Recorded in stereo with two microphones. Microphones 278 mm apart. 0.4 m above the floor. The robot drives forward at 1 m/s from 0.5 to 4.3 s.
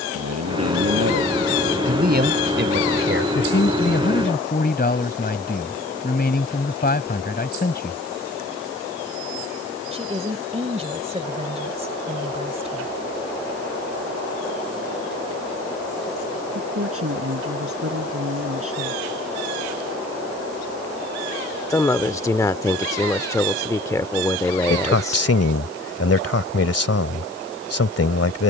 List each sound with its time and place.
0.1 s a man speaking: 65° right (ahead or behind)
1.9 s a man speaking: 30° right (ahead or behind); by 3.2 s 50° right (ahead or behind)
3.4 s a man speaking: 45° left (ahead or behind); by 8.0 s 35° left (ahead or behind)
9.9 s a woman speaking: 20° right (ahead or behind)
16.6 s a woman speaking: 55° right (ahead or behind)
21.7 s a man speaking: 10° left (ahead or behind)
24.7 s a man speaking: 55° left (ahead or behind)